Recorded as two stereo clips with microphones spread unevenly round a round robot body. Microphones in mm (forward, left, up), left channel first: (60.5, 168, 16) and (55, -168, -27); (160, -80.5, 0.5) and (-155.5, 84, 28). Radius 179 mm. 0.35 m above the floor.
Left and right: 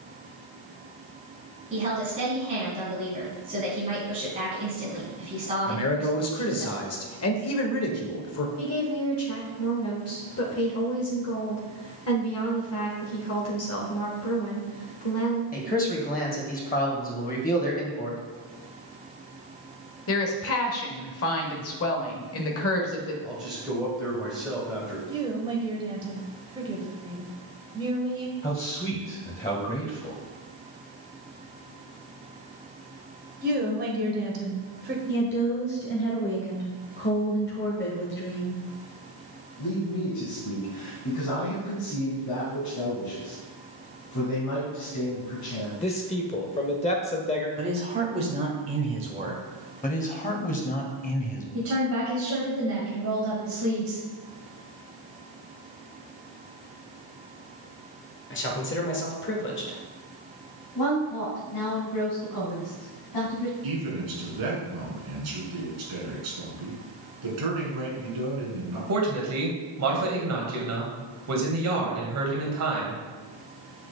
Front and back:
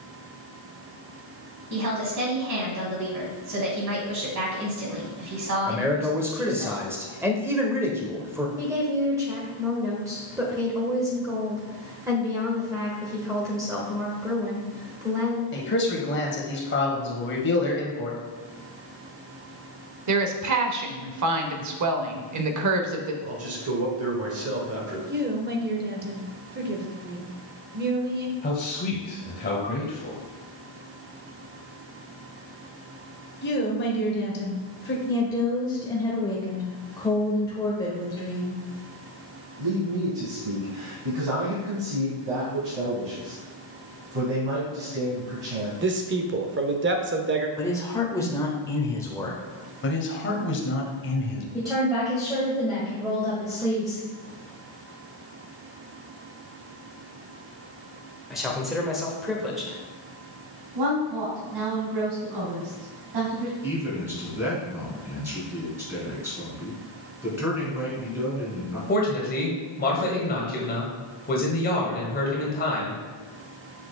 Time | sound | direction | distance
1.7 | a woman speaking | 160° right | 3 m
5.7 | a man speaking | 65° left | 1.2 m
8.6 | a woman speaking | 70° left | 1.4 m
15.5 | a man speaking | 25° left | 2 m
20.1 | a woman speaking | 135° left | 1.0 m
23.2 | a man speaking | 170° right | 1.8 m
25.1 | a woman speaking | 155° right | 1.0 m
28.4 | a man speaking | 25° left | 1.5 m
33.4 | a woman speaking | 60° right | 1.6 m
35.1 | a woman speaking | 40° left | 1.2 m
39.6 | a man speaking | 140° left | 2.5 m
45.8 | a man speaking | 155° left | 0.9 m
47.6 | a man speaking | 85° right | 1.2 m
49.8 | a man speaking | 20° left | 1.5 m
51.5 | a woman speaking | 125° right | 1.8 m
58.3 | a man speaking | 55° left | 1.3 m
60.8 | a woman speaking | 130° left | 3 m
63.6 | a man speaking | 125° right | 3 m
68.9 | a man speaking | 85° right | 1.9 m